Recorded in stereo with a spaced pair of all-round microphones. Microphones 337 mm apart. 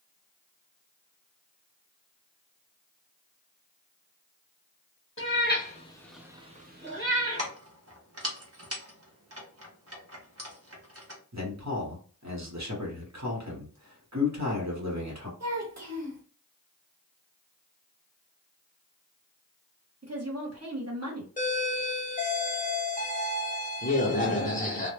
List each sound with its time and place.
5.2 s a cat meowing: 40° left (ahead or behind), 0.7 m; by 7.5 s 45° right (ahead or behind), 0.8 m
7.4 s keys jangling: 45° right (ahead or behind), 0.8 m
11.3 s a man speaking: 55° right (ahead or behind), 1.0 m
15.4 s a child speaking: 50° right (ahead or behind), 0.9 m
20.0 s a woman speaking: 50° right (ahead or behind), 1.1 m
21.4 s a doorbell: 25° left (ahead or behind), 0.6 m